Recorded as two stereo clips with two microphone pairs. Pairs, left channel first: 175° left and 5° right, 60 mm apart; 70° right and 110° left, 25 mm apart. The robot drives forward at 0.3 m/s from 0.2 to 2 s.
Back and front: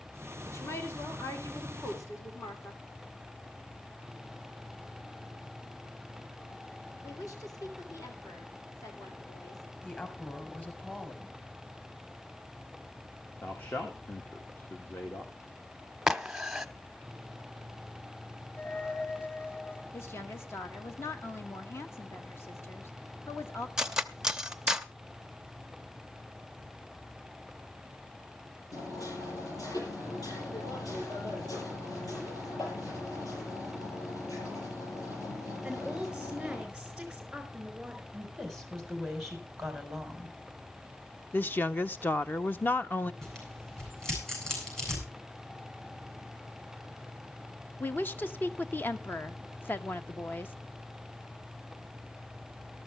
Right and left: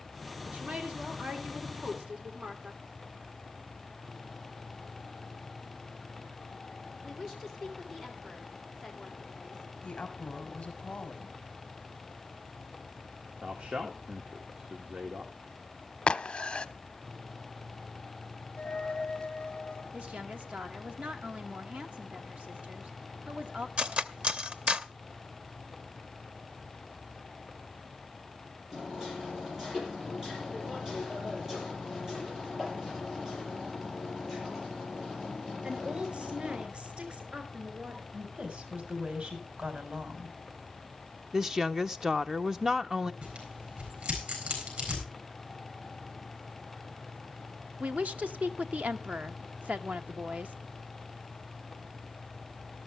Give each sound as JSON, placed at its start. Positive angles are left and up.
{"t": 0.5, "sound": "a woman speaking", "azimuth_deg": 140, "distance_m": 3.5}
{"t": 7.0, "sound": "a woman speaking", "azimuth_deg": -170, "distance_m": 4.0}
{"t": 9.8, "sound": "a woman speaking", "azimuth_deg": -120, "distance_m": 4.5}
{"t": 13.4, "sound": "a man speaking", "azimuth_deg": 125, "distance_m": 1.9}
{"t": 16.1, "sound": "a crack", "azimuth_deg": -85, "distance_m": 0.8}
{"t": 18.6, "sound": "a dropped coin", "azimuth_deg": -130, "distance_m": 5.5}
{"t": 19.9, "sound": "a woman speaking", "azimuth_deg": 135, "distance_m": 1.7}
{"t": 23.8, "sound": "cutlery clinking", "azimuth_deg": 80, "distance_m": 0.7}
{"t": 28.7, "sound": "hammering", "azimuth_deg": 180, "distance_m": 10.0}
{"t": 35.6, "sound": "a woman speaking", "azimuth_deg": 75, "distance_m": 4.5}
{"t": 38.1, "sound": "a woman speaking", "azimuth_deg": 90, "distance_m": 4.0}
{"t": 41.3, "sound": "a woman speaking", "azimuth_deg": 165, "distance_m": 0.7}
{"t": 43.2, "sound": "tearing paper", "azimuth_deg": 95, "distance_m": 7.5}
{"t": 47.8, "sound": "a woman speaking", "azimuth_deg": 125, "distance_m": 0.8}